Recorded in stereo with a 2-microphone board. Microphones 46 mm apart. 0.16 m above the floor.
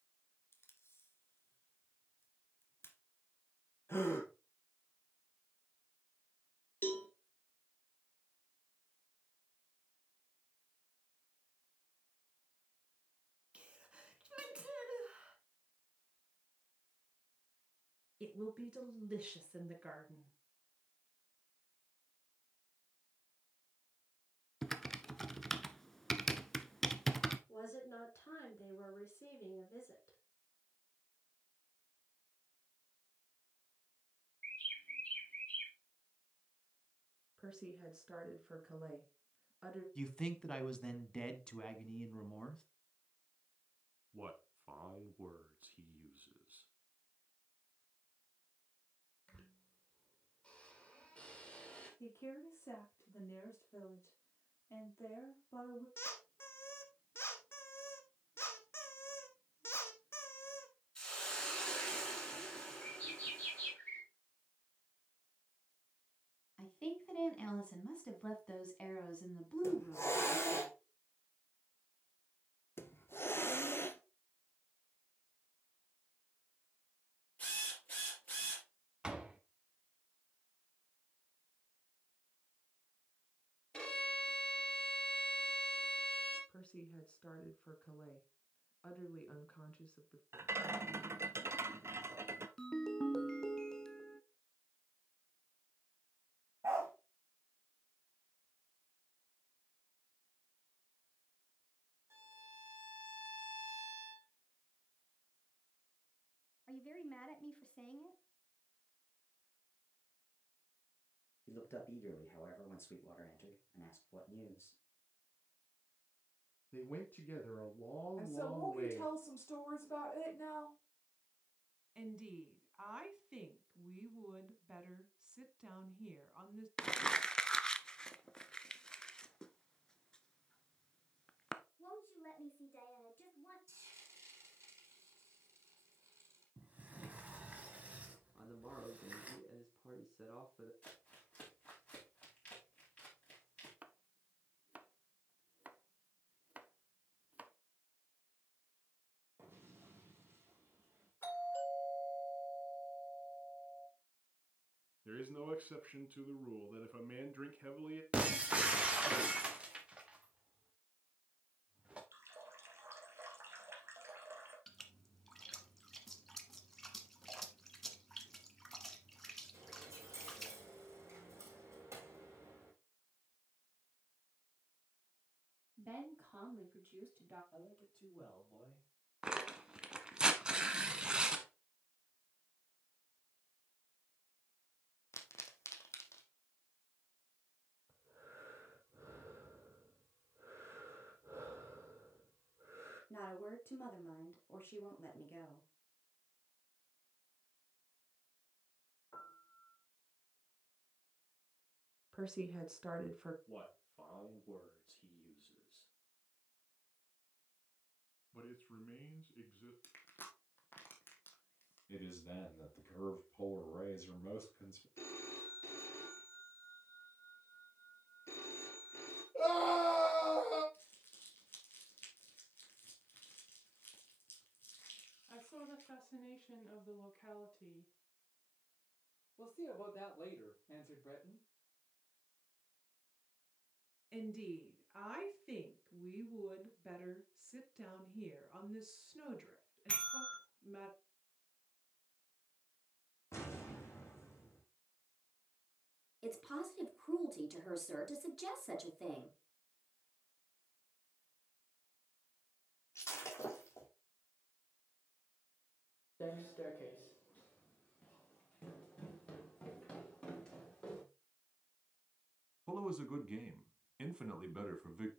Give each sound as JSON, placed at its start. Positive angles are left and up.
{"t": 0.5, "sound": "tape being pulled", "side_deg": 60, "distance_m": 1.7}
{"t": 3.9, "sound": "a gasp", "side_deg": 60, "distance_m": 1.9}
{"t": 6.8, "sound": "a cowbell", "side_deg": 45, "distance_m": 2.5}
{"t": 13.5, "sound": "a sneeze", "side_deg": -25, "distance_m": 1.8}
{"t": 18.2, "sound": "a woman speaking", "side_deg": -25, "distance_m": 3.5}
{"t": 24.6, "sound": "typing on a keyboard", "side_deg": 5, "distance_m": 0.7}
{"t": 27.5, "sound": "a woman speaking", "side_deg": 70, "distance_m": 5.5}
{"t": 34.4, "sound": "a bird", "side_deg": 30, "distance_m": 1.8}
{"t": 37.4, "sound": "a woman speaking", "side_deg": -15, "distance_m": 2.5}
{"t": 40.0, "sound": "a man speaking", "side_deg": 20, "distance_m": 1.1}
{"t": 44.1, "sound": "a man speaking", "side_deg": -35, "distance_m": 1.2}
{"t": 49.3, "sound": "a squeak", "side_deg": 20, "distance_m": 2.5}
{"t": 52.0, "sound": "a woman speaking", "side_deg": 70, "distance_m": 3.5}
{"t": 56.0, "sound": "a squeak", "side_deg": 60, "distance_m": 1.3}
{"t": 61.0, "sound": "a hiss", "side_deg": 20, "distance_m": 5.5}
{"t": 62.8, "sound": "a bird", "side_deg": 40, "distance_m": 4.5}
{"t": 66.6, "sound": "a woman speaking", "side_deg": 20, "distance_m": 1.6}
{"t": 69.6, "sound": "a hiss", "side_deg": 70, "distance_m": 2.5}
{"t": 72.8, "sound": "a hiss", "side_deg": 55, "distance_m": 0.7}
{"t": 77.4, "sound": "a drill", "side_deg": 35, "distance_m": 4.5}
{"t": 79.0, "sound": "a door slam", "side_deg": -15, "distance_m": 1.2}
{"t": 83.7, "sound": "a violin", "side_deg": 20, "distance_m": 5.5}
{"t": 86.5, "sound": "a woman speaking", "side_deg": 25, "distance_m": 1.4}
{"t": 90.3, "sound": "a rattle", "side_deg": -70, "distance_m": 0.6}
{"t": 92.6, "sound": "a ringtone", "side_deg": 15, "distance_m": 0.6}
{"t": 96.6, "sound": "a dog barking", "side_deg": -70, "distance_m": 4.0}
{"t": 102.1, "sound": "a violin", "side_deg": -70, "distance_m": 2.0}
{"t": 106.7, "sound": "a woman speaking", "side_deg": 25, "distance_m": 1.2}
{"t": 111.5, "sound": "a man speaking", "side_deg": 65, "distance_m": 3.5}
{"t": 116.7, "sound": "a man speaking", "side_deg": 40, "distance_m": 1.4}
{"t": 118.2, "sound": "a woman speaking", "side_deg": 65, "distance_m": 4.5}
{"t": 122.0, "sound": "a woman speaking", "side_deg": -15, "distance_m": 1.2}
{"t": 126.8, "sound": "crumpling", "side_deg": 15, "distance_m": 0.6}
{"t": 131.8, "sound": "a woman speaking", "side_deg": 50, "distance_m": 3.5}
{"t": 133.7, "sound": "frying", "side_deg": -75, "distance_m": 4.5}
{"t": 136.6, "sound": "a sliding door", "side_deg": -30, "distance_m": 3.0}
{"t": 138.3, "sound": "a man speaking", "side_deg": -5, "distance_m": 1.5}
{"t": 140.8, "sound": "crumpling", "side_deg": 30, "distance_m": 5.0}
{"t": 143.8, "sound": "chopping", "side_deg": -30, "distance_m": 0.6}
{"t": 149.4, "sound": "an explosion", "side_deg": -60, "distance_m": 3.0}
{"t": 151.2, "sound": "a doorbell", "side_deg": 45, "distance_m": 5.0}
{"t": 155.1, "sound": "a man speaking", "side_deg": -30, "distance_m": 1.3}
{"t": 158.1, "sound": "breaking glass", "side_deg": -25, "distance_m": 1.6}
{"t": 162.1, "sound": "a running tap", "side_deg": -65, "distance_m": 2.0}
{"t": 164.7, "sound": "a splash", "side_deg": 5, "distance_m": 1.4}
{"t": 169.5, "sound": "a dropped coin", "side_deg": -85, "distance_m": 4.0}
{"t": 175.8, "sound": "a woman speaking", "side_deg": -45, "distance_m": 4.0}
{"t": 177.5, "sound": "a man speaking", "side_deg": 30, "distance_m": 5.5}
{"t": 179.2, "sound": "tearing paper", "side_deg": -15, "distance_m": 1.2}
{"t": 185.1, "sound": "a pop", "side_deg": 80, "distance_m": 1.4}
{"t": 187.9, "sound": "breathing", "side_deg": -70, "distance_m": 4.0}
{"t": 193.1, "sound": "a woman speaking", "side_deg": 55, "distance_m": 3.0}
{"t": 199.1, "sound": "a piano", "side_deg": 70, "distance_m": 1.6}
{"t": 202.1, "sound": "a woman speaking", "side_deg": -15, "distance_m": 1.5}
{"t": 203.5, "sound": "a man speaking", "side_deg": 30, "distance_m": 4.5}
{"t": 208.3, "sound": "a man speaking", "side_deg": 35, "distance_m": 1.3}
{"t": 209.8, "sound": "crushing", "side_deg": 50, "distance_m": 1.7}
{"t": 211.9, "sound": "a man speaking", "side_deg": 65, "distance_m": 5.5}
{"t": 215.0, "sound": "a phone ringing", "side_deg": 65, "distance_m": 1.7}
{"t": 219.3, "sound": "a scream", "side_deg": 35, "distance_m": 4.5}
{"t": 220.7, "sound": "crumpling", "side_deg": 45, "distance_m": 3.0}
{"t": 225.3, "sound": "a woman speaking", "side_deg": 20, "distance_m": 3.5}
{"t": 229.4, "sound": "a man speaking", "side_deg": 60, "distance_m": 5.0}
{"t": 234.1, "sound": "a woman speaking", "side_deg": -15, "distance_m": 3.0}
{"t": 239.9, "sound": "a bell", "side_deg": 20, "distance_m": 1.3}
{"t": 243.3, "sound": "an explosion", "side_deg": 80, "distance_m": 3.0}
{"t": 246.2, "sound": "a woman speaking", "side_deg": 0, "distance_m": 3.0}
{"t": 252.9, "sound": "breaking glass", "side_deg": 85, "distance_m": 3.5}
{"t": 256.2, "sound": "footsteps", "side_deg": 50, "distance_m": 2.0}
{"t": 262.7, "sound": "a man speaking", "side_deg": -20, "distance_m": 1.0}